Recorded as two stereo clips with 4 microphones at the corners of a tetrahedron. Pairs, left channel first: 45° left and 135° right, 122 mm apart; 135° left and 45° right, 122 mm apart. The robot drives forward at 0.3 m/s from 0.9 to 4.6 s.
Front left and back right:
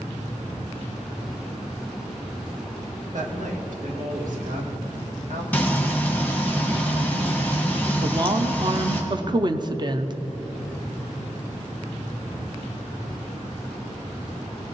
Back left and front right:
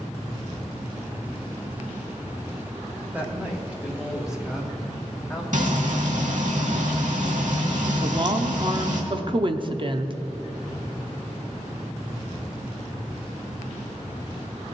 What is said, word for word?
That night we always had out. The long arm of coincidence.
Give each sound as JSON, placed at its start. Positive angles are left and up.
{"t": 3.1, "sound": "a woman speaking", "azimuth_deg": -120, "distance_m": 1.9}
{"t": 5.5, "sound": "frying", "azimuth_deg": -35, "distance_m": 2.0}
{"t": 8.0, "sound": "a woman speaking", "azimuth_deg": -85, "distance_m": 0.6}